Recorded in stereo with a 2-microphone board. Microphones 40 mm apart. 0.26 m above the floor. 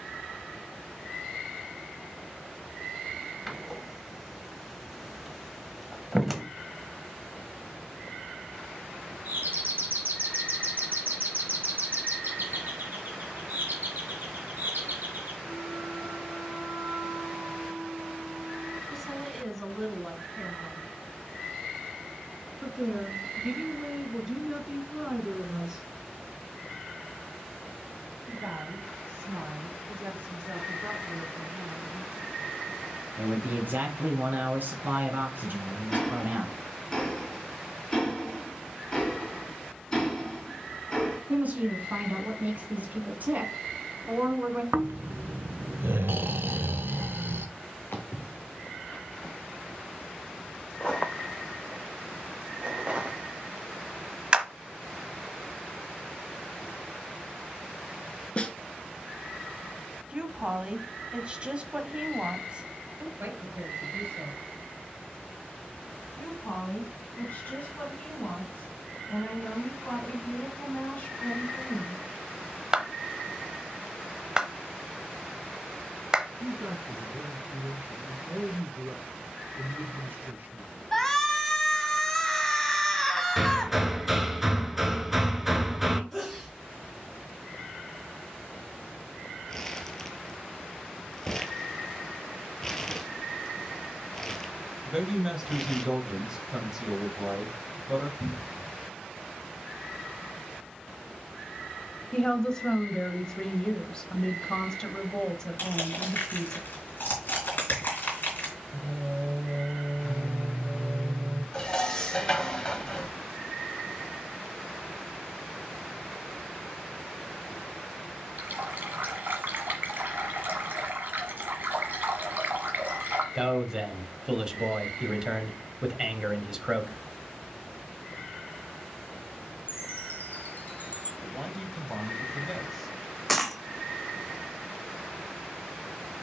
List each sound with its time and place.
3.5 s a door slam: 5° right (ahead or behind), 1.1 m
9.2 s a doorbell: 65° right (ahead or behind), 4.5 m
15.4 s a flute: 10° right (ahead or behind), 2.5 m
18.9 s a woman speaking: 5° left (ahead or behind), 2.5 m
22.6 s a woman speaking: 15° right (ahead or behind), 3 m
28.3 s a woman speaking: 60° right (ahead or behind), 3.5 m
33.2 s a man speaking: 60° right (ahead or behind), 2.5 m
35.9 s ticking: 20° left (ahead or behind), 2.5 m
41.3 s a woman speaking: 45° right (ahead or behind), 2.5 m
44.7 s snoring: 80° right, 0.6 m
47.9 s footsteps: 70° left (ahead or behind), 2.5 m; by 53.2 s 35° right (ahead or behind), 1.5 m
54.3 s a clap: 30° right (ahead or behind), 1.0 m
58.4 s a snare drum: 30° left (ahead or behind), 0.8 m
60.1 s a woman speaking: 30° right (ahead or behind), 1.2 m
63.0 s a woman speaking: 75° right (ahead or behind), 4 m
66.1 s a woman speaking: 45° left (ahead or behind), 3 m
72.7 s a clap: 20° right (ahead or behind), 1.0 m
76.4 s a man speaking: 65° right (ahead or behind), 3 m
80.9 s a shout: 10° left (ahead or behind), 1.7 m
83.4 s hammering: 5° right (ahead or behind), 0.8 m
86.1 s a sneeze: 5° left (ahead or behind), 3 m
89.5 s crumpling: 15° left (ahead or behind), 0.9 m
94.8 s a man speaking: 15° right (ahead or behind), 1.4 m
98.2 s a cupboard door: 30° right (ahead or behind), 1.2 m
102.1 s a woman speaking: 20° left (ahead or behind), 0.9 m
105.6 s crushing: 60° left (ahead or behind), 3 m
108.7 s singing: 35° right (ahead or behind), 0.5 m
111.5 s dishes clattering: 20° left (ahead or behind), 0.9 m
118.4 s a running tap: 60° right (ahead or behind), 1.4 m
123.3 s a man speaking: 20° right (ahead or behind), 1.1 m
129.7 s a chime: 55° left (ahead or behind), 1.1 m
131.2 s a man speaking: centre (ahead or behind), 1.2 m
133.3 s a dropped coin: 5° left (ahead or behind), 0.8 m